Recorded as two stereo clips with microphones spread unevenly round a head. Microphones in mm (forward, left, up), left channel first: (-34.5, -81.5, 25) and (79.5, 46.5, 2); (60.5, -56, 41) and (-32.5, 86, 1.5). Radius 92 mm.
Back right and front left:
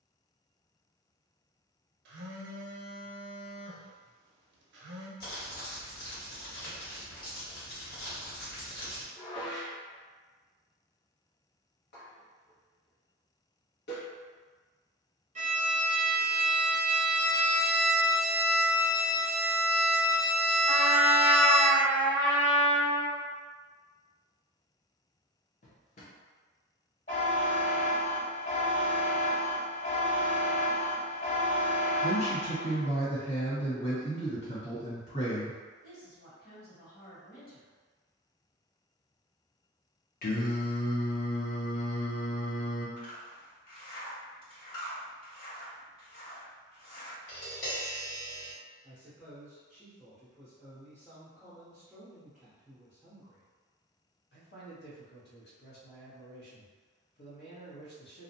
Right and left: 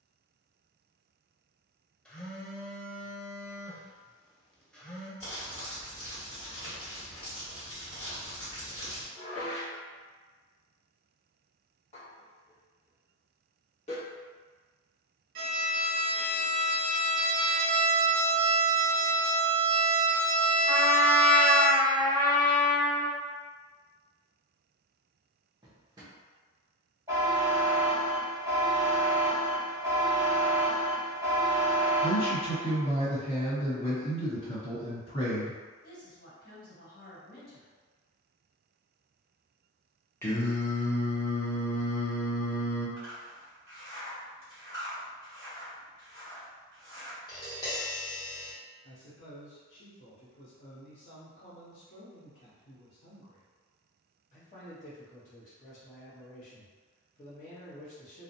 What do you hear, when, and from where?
2.0 s a phone buzzing: 30° left, 0.6 m
5.2 s crumpling: 105° right, 1.5 m
9.2 s dishes clattering: 110° right, 0.9 m
15.3 s a violin: 95° left, 0.7 m
20.7 s a trumpet: 60° right, 1.4 m
25.6 s a drawer: 160° right, 0.6 m
27.1 s a buzzer: 155° right, 1.4 m
32.0 s a man speaking: 110° right, 1.7 m
35.8 s a woman speaking: 100° right, 1.4 m
40.2 s singing: 140° right, 0.7 m
43.0 s a zipper: 150° right, 1.3 m
47.3 s tapping: 130° right, 0.9 m
48.8 s a man speaking: 35° right, 0.8 m
54.3 s a man speaking: 110° right, 1.0 m